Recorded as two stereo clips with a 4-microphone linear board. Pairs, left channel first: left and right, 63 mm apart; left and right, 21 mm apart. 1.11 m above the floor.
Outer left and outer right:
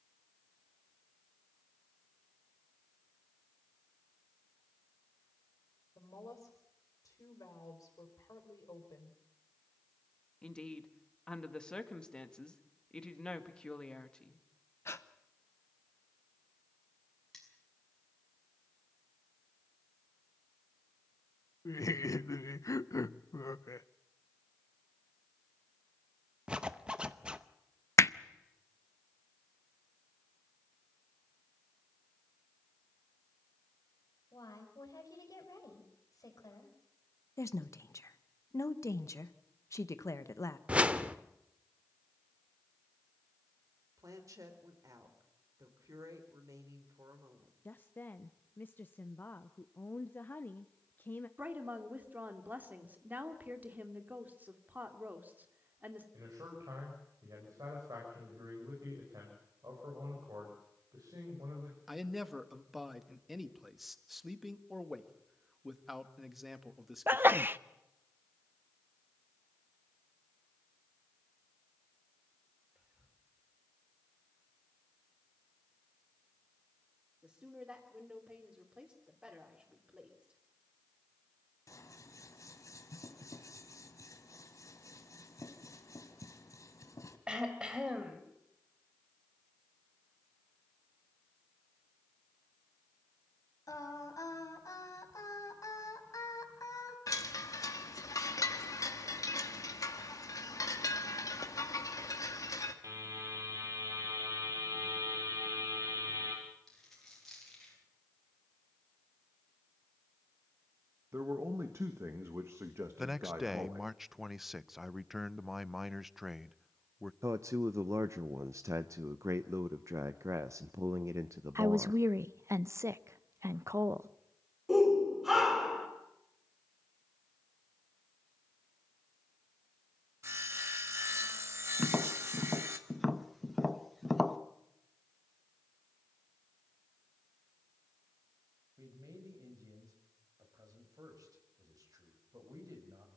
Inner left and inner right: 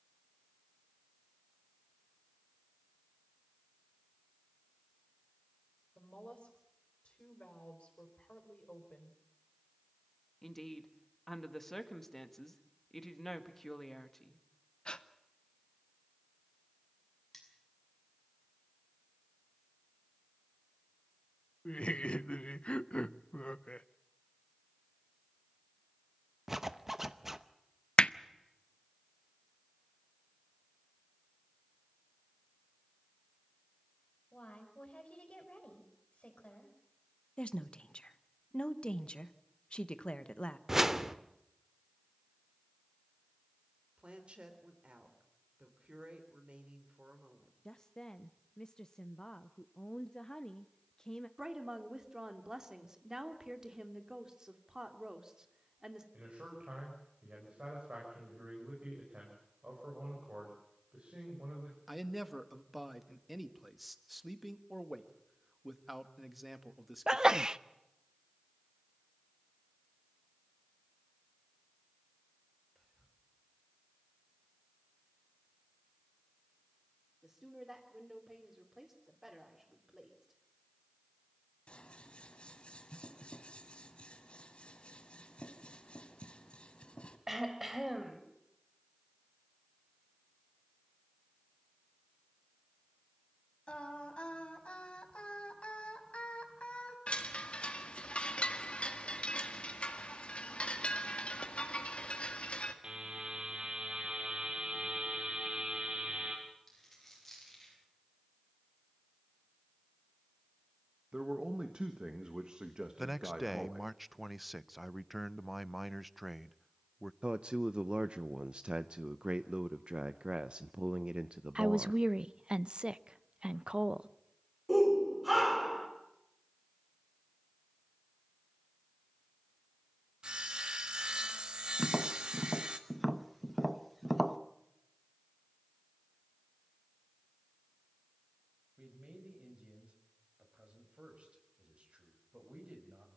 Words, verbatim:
The mollusk's two valves were partly open. Indeed, under the circumstances, it is no peculiarity. Why, what have you to get ready? Said Clara. There's no danger. No danger, she declared at last. Planchette went out, the curate remaining for a moment. Just then, Mister Simbal, who owned the honey, came. Right among withdrawn blessings now appeared to him the ghosts of pot roasts, and the... In a short time, he had the satisfaction of hearing Licky attempt, of her own accord, to sing one of the... I never abide in any place, sleeping or waking, without an example of this. The sooner that window pane is replaced, the better I shall be pleased. There were only two things which suggested the next Guy day, Fawkes. March twenty-sixth, I returned to my miner's trade. Where caught two of the larger ones tied to a great load of dried grass and pulling it into the barn. I was weary and sick and cold. We'd made the Indians a present first, it is true, but we did not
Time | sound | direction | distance
6.0 | a woman speaking | 85° left | 4.5 m
10.4 | a woman speaking | 15° left (ahead or behind) | 1.9 m
14.8 | breathing | 50° left (ahead or behind) | 0.9 m
17.3 | cutlery clinking | 5° left (ahead or behind) | 6.5 m
21.6 | laughter | 65° left (ahead or behind) | 0.7 m
26.5 | a zipper | 15° right (ahead or behind) | 0.9 m
28.0 | hammering | 55° left (ahead or behind) | 0.6 m
34.3 | a woman speaking | 85° left | 5 m
37.4 | a woman speaking | 60° left (ahead or behind) | 1.3 m
40.7 | a whoosh | 20° right (ahead or behind) | 0.8 m
44.0 | a woman speaking | 70° right (ahead or behind) | 4 m
47.6 | a woman speaking | 35° left (ahead or behind) | 0.7 m
51.4 | a woman speaking | 30° right (ahead or behind) | 2.5 m
56.1 | a man speaking | 85° right | 6 m
61.9 | a man speaking | 5° right (ahead or behind) | 1.5 m
67.1 | a sneeze | 35° right (ahead or behind) | 0.6 m
72.8 | whispering | 25° right (ahead or behind) | 4 m
77.2 | a woman speaking | 25° right (ahead or behind) | 3.5 m
81.7 | scissors | 65° left (ahead or behind) | 2 m
87.3 | throat clearing | 15° right (ahead or behind) | 3 m
93.7 | singing | 65° left (ahead or behind) | 3 m
97.1 | a chime | 75° left (ahead or behind) | 2 m
102.8 | a buzzer | 60° right (ahead or behind) | 5 m
106.7 | a dropped coin | 10° left (ahead or behind) | 9.5 m
111.1 | a man speaking | 50° right (ahead or behind) | 1.5 m
113.0 | a man speaking | 5° right (ahead or behind) | 0.5 m
117.2 | a man speaking | 55° right (ahead or behind) | 0.6 m
121.5 | a woman speaking | 55° right (ahead or behind) | 0.6 m
124.7 | a shout | 5° right (ahead or behind) | 4 m
130.2 | sawing | 50° right (ahead or behind) | 1.7 m
131.8 | tapping | centre (ahead or behind) | 0.8 m
138.8 | a man speaking | 80° right | 5.5 m